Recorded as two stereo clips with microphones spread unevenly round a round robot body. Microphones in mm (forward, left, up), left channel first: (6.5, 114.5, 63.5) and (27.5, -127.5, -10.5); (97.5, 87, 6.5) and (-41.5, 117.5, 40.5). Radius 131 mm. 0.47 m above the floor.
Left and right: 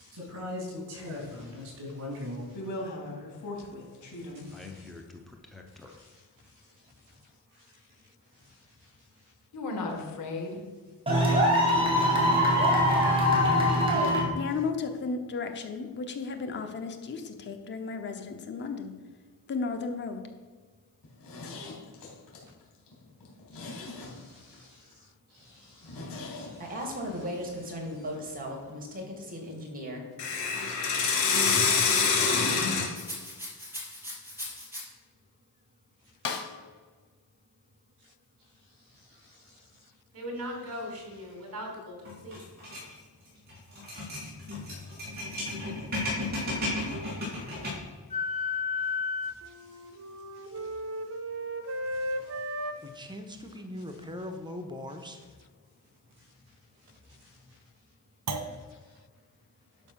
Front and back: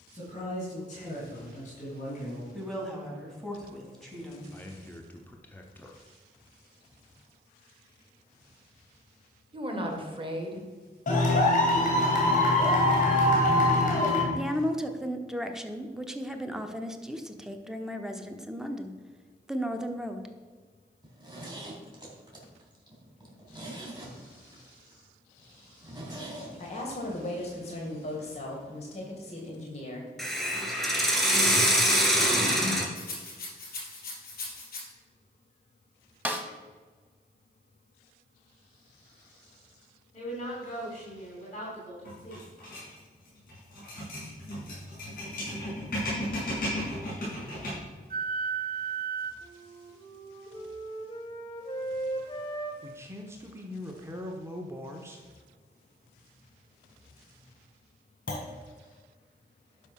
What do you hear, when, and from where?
0.1 s a man speaking: 65° right, 5 m; by 2.4 s 55° right, 3 m
2.5 s a woman speaking: 75° left, 4 m
4.5 s a man speaking: 30° right, 0.8 m
9.5 s a woman speaking: 110° left, 2.5 m
11.1 s a clap: 25° right, 3 m
14.3 s a woman speaking: 60° left, 1.1 m
21.0 s a zipper: 105° left, 3 m
26.6 s a woman speaking: 45° right, 2.5 m
30.2 s a hiss: 75° left, 2.5 m
33.0 s a rattle: straight ahead, 3 m
36.2 s a snare drum: 85° left, 1.6 m
40.1 s a woman speaking: 65° right, 3 m
42.0 s a rattle: 40° right, 5.5 m
48.1 s a flute: 160° left, 1.5 m
49.4 s a flute: 75° right, 0.9 m
52.8 s a man speaking: 110° right, 0.9 m
58.3 s a clunk: 60° right, 1.1 m